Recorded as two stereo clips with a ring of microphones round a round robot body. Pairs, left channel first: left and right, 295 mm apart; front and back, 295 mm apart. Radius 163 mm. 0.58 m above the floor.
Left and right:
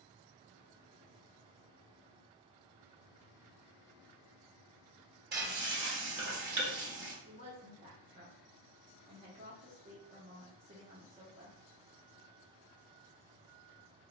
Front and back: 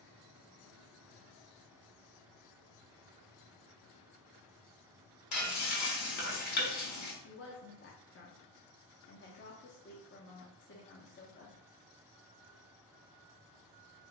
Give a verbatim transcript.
He was, in fact, drunk, and had dropped asleep for a moment sitting on the sofa.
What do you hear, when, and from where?
5.3 s frying: 30° right, 1.3 m
7.2 s a woman speaking: 30° right, 0.8 m